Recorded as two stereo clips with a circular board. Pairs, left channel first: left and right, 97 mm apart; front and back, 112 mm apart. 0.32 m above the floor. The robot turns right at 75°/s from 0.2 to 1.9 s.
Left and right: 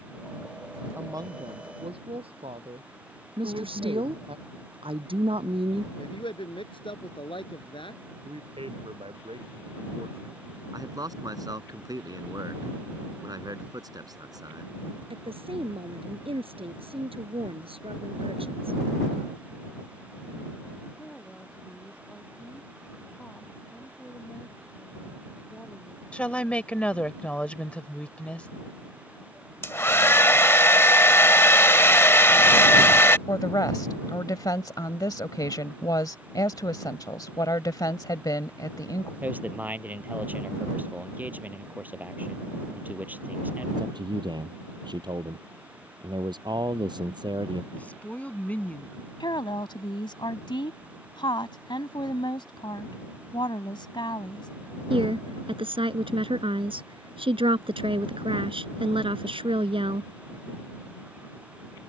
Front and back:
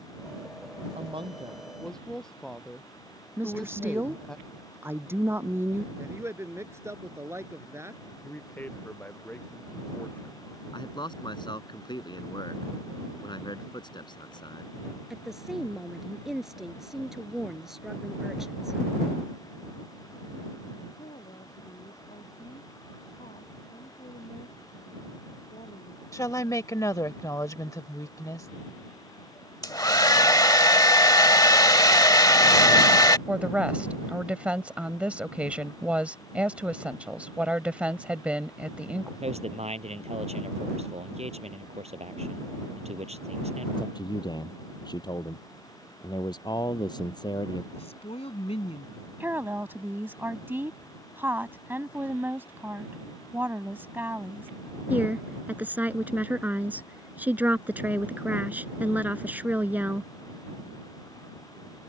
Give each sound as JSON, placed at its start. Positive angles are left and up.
{"t": 0.9, "sound": "a woman speaking", "azimuth_deg": -155}
{"t": 3.4, "sound": "a woman speaking", "azimuth_deg": -110}
{"t": 6.0, "sound": "a man speaking", "azimuth_deg": 115}
{"t": 8.2, "sound": "a man speaking", "azimuth_deg": -75}
{"t": 10.7, "sound": "a man speaking", "azimuth_deg": -45}
{"t": 15.1, "sound": "a woman speaking", "azimuth_deg": -95}
{"t": 21.0, "sound": "a woman speaking", "azimuth_deg": 10}
{"t": 26.1, "sound": "a woman speaking", "azimuth_deg": 25}
{"t": 29.6, "sound": "a hair dryer", "azimuth_deg": 35}
{"t": 33.3, "sound": "a woman speaking", "azimuth_deg": 105}
{"t": 39.2, "sound": "a man speaking", "azimuth_deg": -160}
{"t": 43.8, "sound": "a man speaking", "azimuth_deg": -50}
{"t": 47.7, "sound": "a woman speaking", "azimuth_deg": 15}
{"t": 49.2, "sound": "a woman speaking", "azimuth_deg": 110}
{"t": 54.9, "sound": "a woman speaking", "azimuth_deg": -105}